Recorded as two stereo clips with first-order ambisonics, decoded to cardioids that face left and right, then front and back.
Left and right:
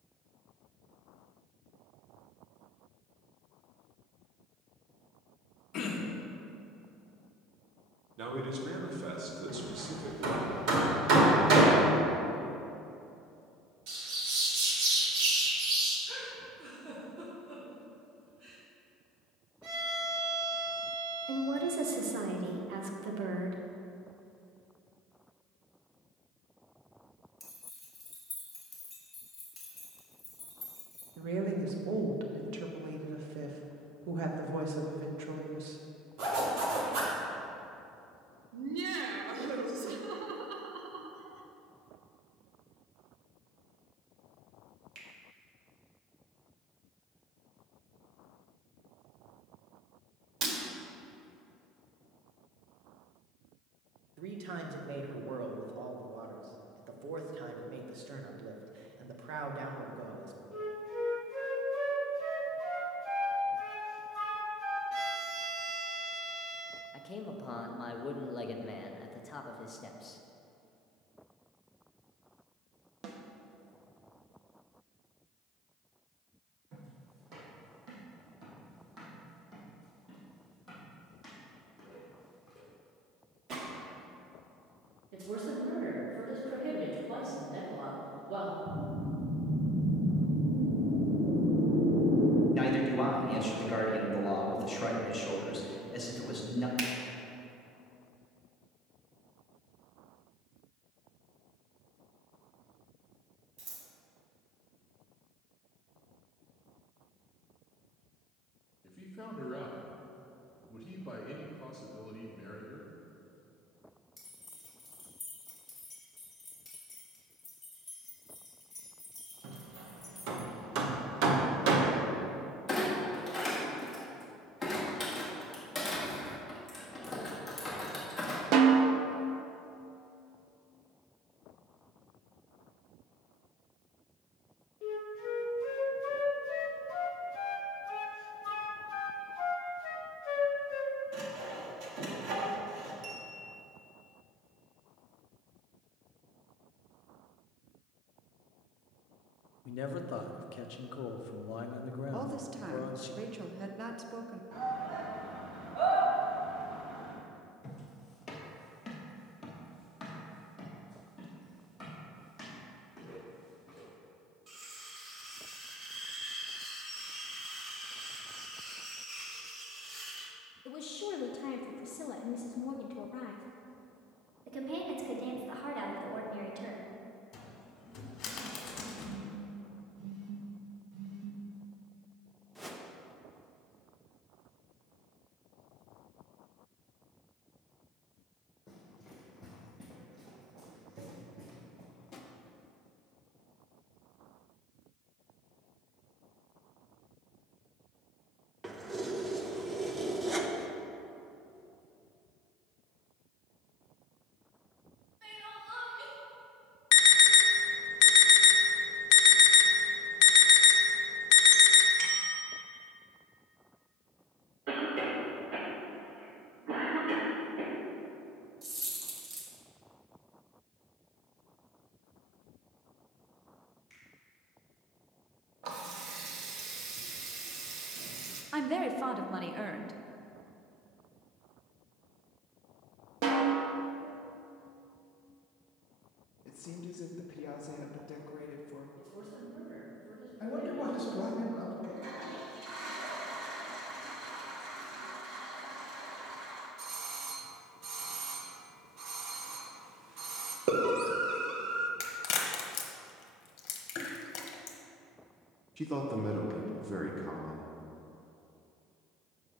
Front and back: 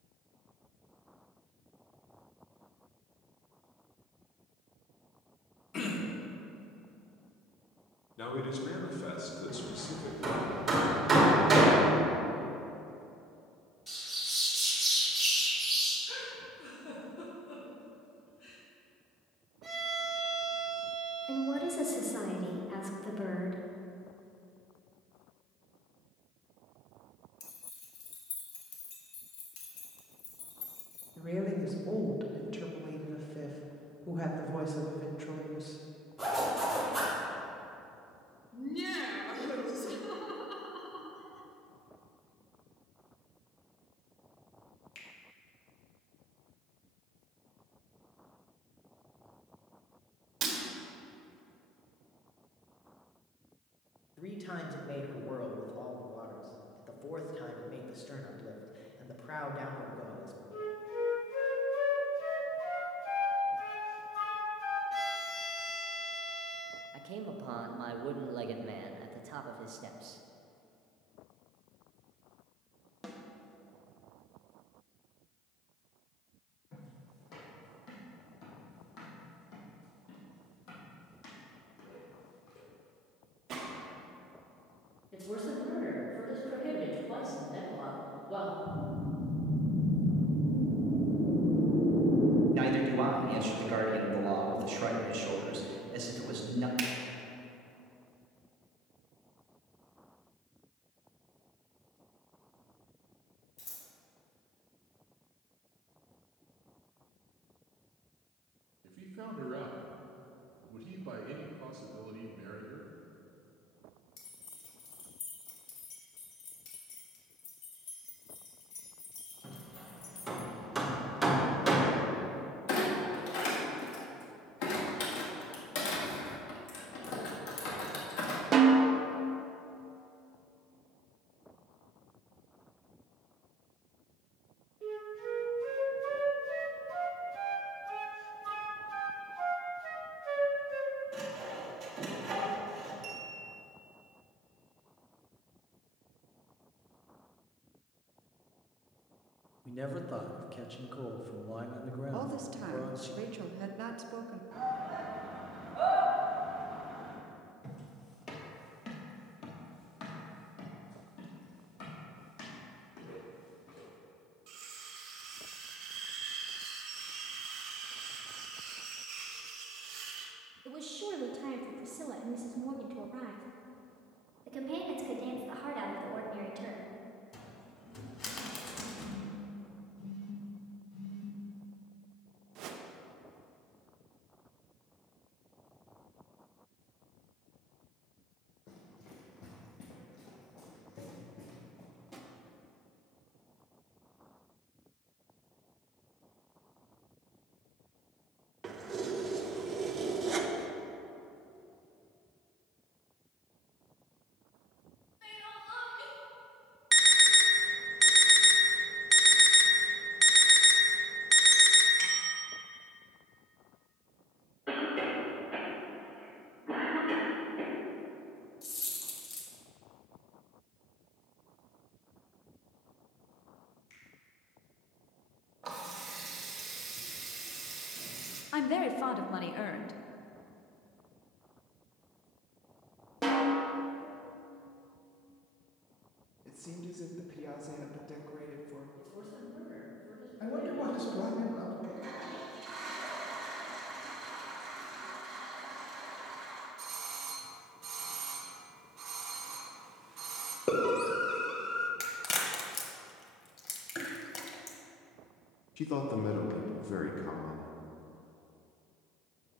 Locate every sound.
5.7 s throat clearing: 50° left, 1.0 m
8.2 s a man speaking: 45° right, 1.5 m
9.5 s hammering: 110° right, 2.5 m
13.9 s a bird: 80° right, 3 m
16.1 s a giggle: 40° right, 3 m
19.6 s a violin: 80° right, 3 m
21.3 s a woman speaking: 80° right, 1.1 m
27.4 s keys jangling: 10° left, 1.6 m
31.2 s a woman speaking: 80° right, 1.3 m
36.2 s a zipper: 85° right, 2.5 m
38.5 s laughter: 80° right, 1.0 m
45.0 s a finger snap: 45° right, 1.5 m
50.4 s breaking glass: 130° right, 1.7 m
54.2 s a man speaking: 65° right, 1.1 m
60.5 s a flute: 20° right, 1.6 m
64.9 s a violin: 80° right, 0.6 m
66.9 s a man speaking: 160° left, 0.8 m
73.0 s a snare drum: 75° right, 0.8 m
76.7 s footsteps: 55° right, 3.5 m; by 82.8 s 5° left, 3.5 m
83.5 s a gunshot: 135° right, 1.6 m
85.1 s a woman speaking: 75° right, 2 m
88.7 s a whoosh: 35° right, 2.5 m
92.5 s a man speaking: 165° left, 1.6 m
96.8 s a finger snap: 140° right, 1.6 m
103.6 s scissors: 55° right, 2.5 m
108.8 s a man speaking: 175° right, 1.2 m
114.2 s keys jangling: 5° left, 2 m
119.4 s hammering: 95° right, 1.0 m
122.7 s a clunk: 5° left, 1.7 m
128.5 s a snare drum: 120° right, 0.7 m
134.8 s a flute: 125° left, 0.9 m
141.1 s sawing: 120° right, 1.9 m
143.0 s a clink: 130° right, 2.0 m
149.7 s a man speaking: 90° left, 0.7 m
152.1 s a woman speaking: 155° right, 0.7 m
154.5 s a shout: 130° right, 2 m
157.6 s footsteps: 65° left, 1.5 m; by 164.0 s 5° right, 4 m
164.5 s cutlery clinking: 160° right, 1.6 m
170.7 s a woman speaking: 120° left, 0.5 m
174.5 s a woman speaking: 130° right, 1.6 m
177.3 s a cupboard door: 55° left, 1.6 m
179.0 s a phone buzzing: 50° right, 1.5 m
182.6 s a whoosh: 175° right, 0.8 m
188.7 s running footsteps: 20° left, 2.5 m; by 191.8 s 55° right, 3 m
191.9 s a drawer: 95° left, 1.0 m
198.6 s keys jangling: 155° right, 0.6 m
205.2 s crying: 30° right, 2 m
206.9 s an alarm: 100° left, 0.9 m
212.0 s a bell: 135° right, 0.9 m
214.7 s a cough: 75° right, 1.7 m
218.6 s a dropped coin: 40° right, 1.4 m
223.9 s a finger snap: straight ahead, 3.5 m
225.6 s a running tap: 115° right, 1.1 m
228.5 s a woman speaking: 10° right, 0.6 m
233.2 s a snare drum: 95° right, 1.5 m
236.4 s a woman speaking: 75° left, 0.6 m
239.0 s a woman speaking: 50° right, 1.7 m
240.4 s a man speaking: 30° left, 2 m
241.8 s a toilet flushing: 125° right, 2.5 m
246.8 s a doorbell: 130° right, 1.2 m
250.7 s a scream: 65° right, 1.4 m
252.0 s a crack: 60° left, 1.2 m
255.8 s a man speaking: 15° right, 0.8 m